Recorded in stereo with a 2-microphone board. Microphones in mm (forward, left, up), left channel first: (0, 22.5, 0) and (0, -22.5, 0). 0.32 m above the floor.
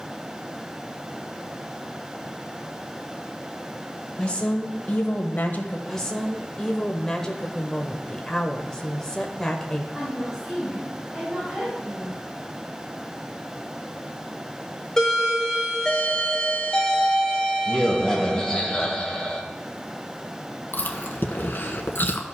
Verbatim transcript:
My son, evil magic of my son, evil magic of the moment, the hour seems set back a. I've not seen him. I've not heard of him. You haven't.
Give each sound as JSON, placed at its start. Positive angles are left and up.
{"t": 4.2, "sound": "a woman speaking", "side_deg": 25, "distance_m": 1.0}
{"t": 5.9, "sound": "a woman speaking", "side_deg": 15, "distance_m": 0.9}
{"t": 9.9, "sound": "a woman speaking", "side_deg": -15, "distance_m": 4.5}
{"t": 15.0, "sound": "a doorbell", "side_deg": 10, "distance_m": 1.5}
{"t": 20.7, "sound": "chewing", "side_deg": 55, "distance_m": 1.1}